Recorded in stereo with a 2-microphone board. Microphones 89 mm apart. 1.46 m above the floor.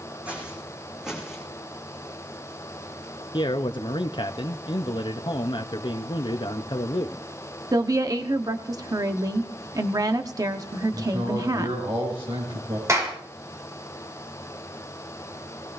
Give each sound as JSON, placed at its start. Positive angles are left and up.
{"t": 0.2, "sound": "footsteps", "side_deg": -15, "distance_m": 5.5}
{"t": 3.3, "sound": "a man speaking", "side_deg": 60, "distance_m": 0.6}
{"t": 7.7, "sound": "a woman speaking", "side_deg": -45, "distance_m": 0.9}
{"t": 10.9, "sound": "a man speaking", "side_deg": -80, "distance_m": 5.0}
{"t": 12.9, "sound": "a clap", "side_deg": -35, "distance_m": 3.5}